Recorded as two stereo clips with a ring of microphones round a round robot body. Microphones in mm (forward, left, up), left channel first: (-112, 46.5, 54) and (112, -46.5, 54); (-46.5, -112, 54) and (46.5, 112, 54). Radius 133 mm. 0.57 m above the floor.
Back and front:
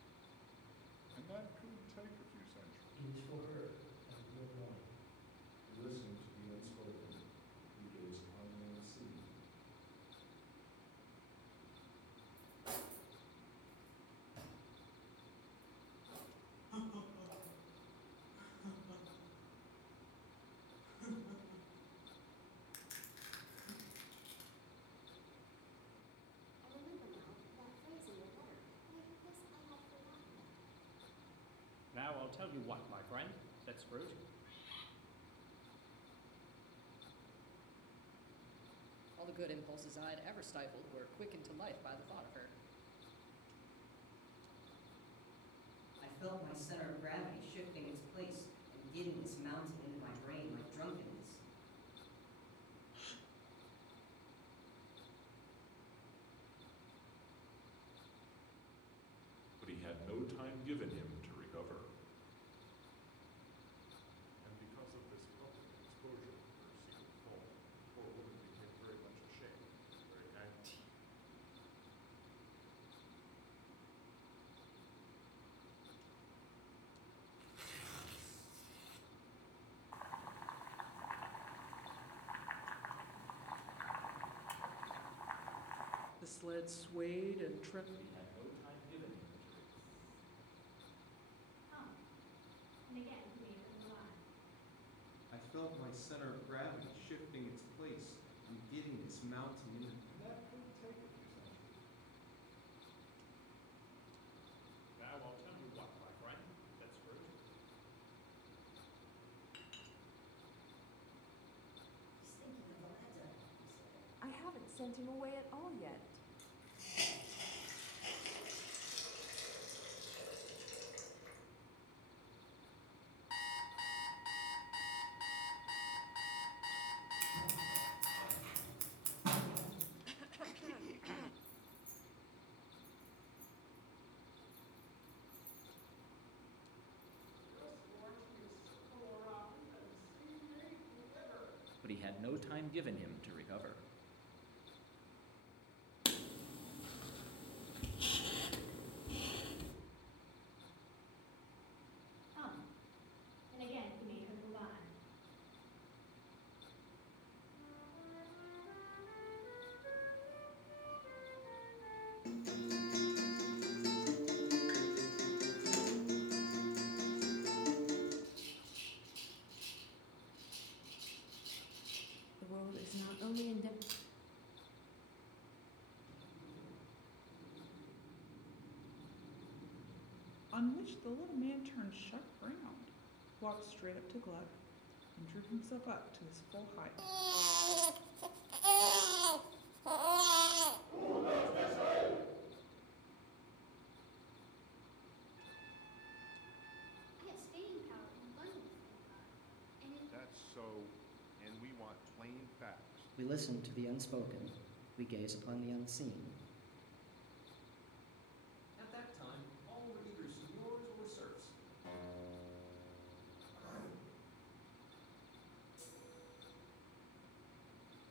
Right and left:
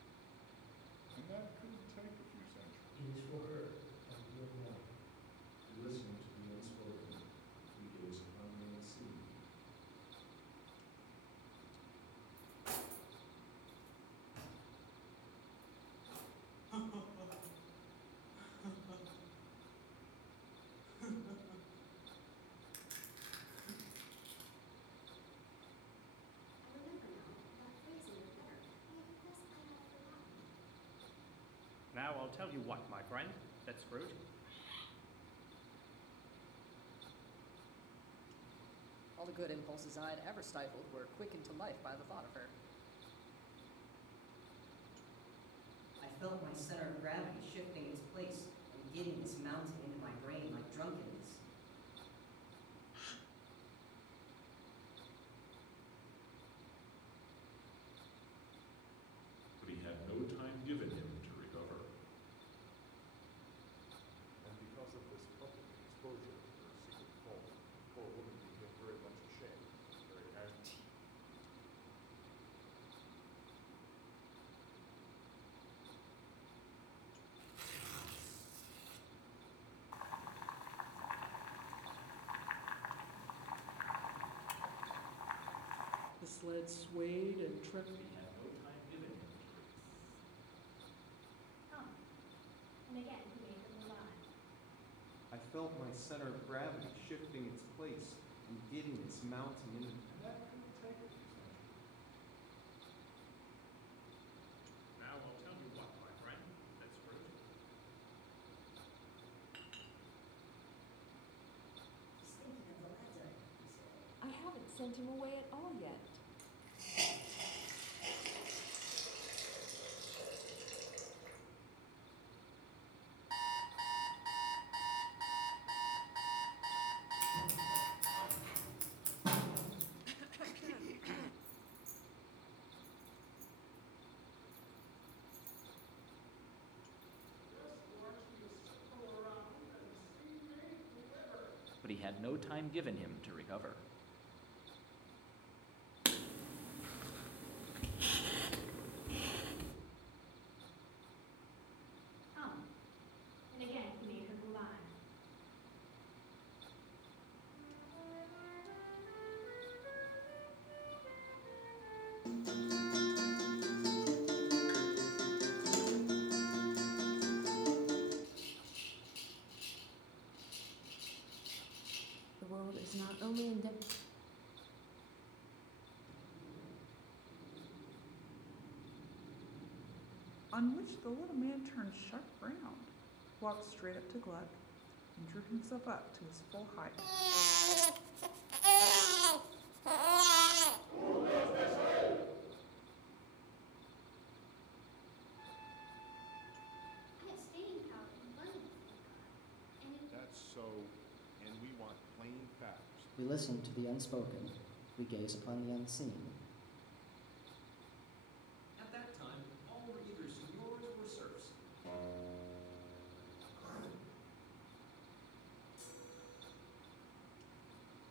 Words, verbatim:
I'm not approving twenty percent cents. It is for her, as a good morning. Listening to the unspoken, he gives unnamed seed. Now I'll tell you what, my friend, said Scrooge. All the good impulses I had ever stifled were quickened to life by the thought of her. I felt my center of gravity shifting its place and giddiness mounting into my brain like drunkenness. But he had no time given him to recover. And because of this public exposure to the secret fault, poor woman became very much ashamed, very angry. The sled swayed and tripped. I felt my center of gravity shifting its place and giddiness mounting in. That couldn't take it. Now I'll tell you what, my friend, that's true. He's thinking of the letter, he said. I haven't sent him away at all yet. But he had no time given him to recover. Oh, and again he made her move on. The world is not only in depth. On which the little man turned sharp round, walked straight up to Gluck, and drew himself up to his full height. That's so, and we want plain facts. We listen to the unspoken. We gaze upon the unseen. At that time, all were either senors or serfs.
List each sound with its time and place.
1.1 s a man speaking: 65° left, 1.0 m
3.0 s a man speaking: 150° right, 4 m
5.7 s a man speaking: 120° right, 4.5 m
12.4 s cutlery clinking: 50° left, 1.5 m
16.7 s laughter: 165° left, 5 m
22.7 s a crack: 135° left, 2 m
26.6 s a woman speaking: 90° right, 2 m
31.9 s a man speaking: 5° right, 0.9 m
34.4 s a bird: 150° left, 3 m
39.2 s a man speaking: straight ahead, 0.8 m
46.0 s a man speaking: 110° left, 4 m
52.9 s a gasp: 140° right, 1.1 m
59.6 s a man speaking: 115° right, 2 m
64.4 s a man speaking: 5° right, 1.5 m
70.6 s whispering: 30° left, 1.1 m
77.4 s tearing paper: 65° left, 1.4 m
79.9 s boiling: 120° right, 0.8 m
86.2 s a woman speaking: 70° left, 0.9 m
87.9 s a man speaking: 60° left, 4 m
89.8 s crumpling: 60° left, 1.3 m
91.7 s a woman speaking: straight ahead, 3.5 m
95.3 s a man speaking: 170° left, 1.2 m
100.1 s a man speaking: 95° left, 5 m
105.0 s a man speaking: 140° right, 2.0 m
109.5 s a clink: 150° left, 2 m
112.2 s a man speaking: 160° right, 5 m
114.2 s a woman speaking: 140° right, 0.9 m
116.4 s a hiss: 125° left, 2.5 m
123.3 s an alarm clock: 145° left, 1.5 m
127.2 s scissors: 5° right, 2 m
129.9 s throat clearing: 65° left, 0.5 m
131.4 s keys jangling: 75° left, 2.5 m
137.5 s a woman speaking: 30° left, 5 m
141.8 s a man speaking: 15° right, 0.8 m
146.1 s writing: 140° left, 1.1 m
152.3 s a woman speaking: 40° left, 3.5 m
157.5 s a flute: 115° left, 1.8 m
162.2 s a guitar: 175° right, 1.6 m
168.2 s a rattle: 100° right, 4.5 m
172.4 s a woman speaking: 130° left, 0.9 m
173.8 s a camera shutter: 15° right, 1.6 m
176.1 s a sliding door: 135° left, 2.5 m
180.5 s a woman speaking: straight behind, 0.9 m
187.0 s a baby crying: 45° left, 0.5 m
190.9 s a shout: 35° left, 5 m
195.4 s a trumpet: 40° right, 1.3 m
197.2 s a woman speaking: 80° right, 3 m
200.1 s a man speaking: 55° left, 0.6 m
203.2 s a man speaking: 50° right, 1.0 m
208.8 s a man speaking: 80° left, 3 m
211.8 s a guitar: 170° right, 4 m
213.5 s writing: 75° left, 4.5 m
215.8 s a chime: 145° right, 4 m